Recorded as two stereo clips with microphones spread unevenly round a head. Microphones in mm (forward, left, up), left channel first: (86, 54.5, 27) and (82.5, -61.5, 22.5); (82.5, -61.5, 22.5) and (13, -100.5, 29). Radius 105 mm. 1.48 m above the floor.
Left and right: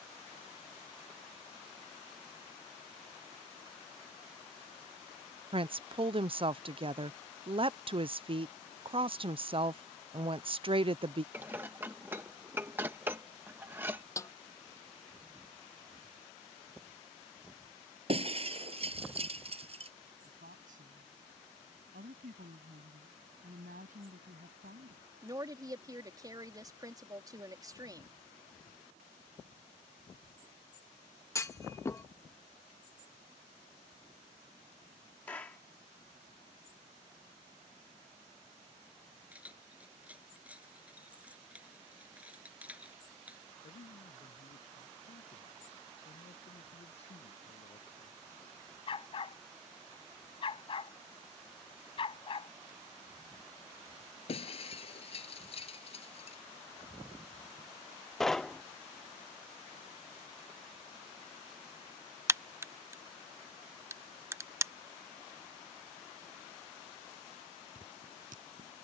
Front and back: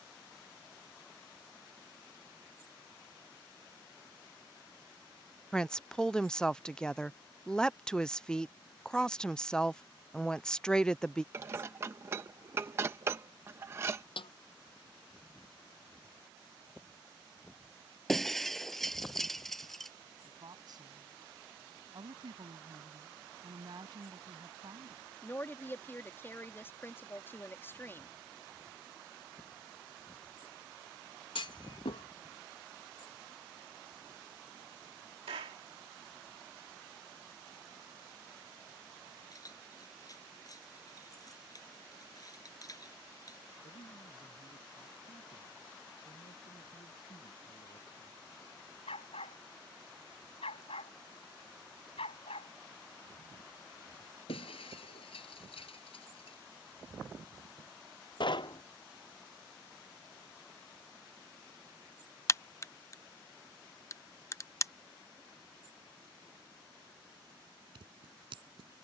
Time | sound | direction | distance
5.5 | a woman speaking | 50° right | ?
11.3 | dishes clattering | 160° right | ?
14.2 | a snare drum | 25° left | ?
18.1 | breaking glass | 60° right | ?
20.2 | a woman speaking | 115° right | ?
25.2 | a woman speaking | 35° right | ?
31.4 | a clunk | 25° left | ?
35.3 | a clap | 170° left | ?
39.3 | keys jangling | 15° right | ?
43.6 | a man speaking | 60° left | ?
48.9 | a dog barking | 50° left | ?
54.3 | breaking glass | 55° left | ?
58.2 | knocking | straight ahead | ?
62.3 | a crack | 25° right | ?
67.8 | scissors | 145° right | ?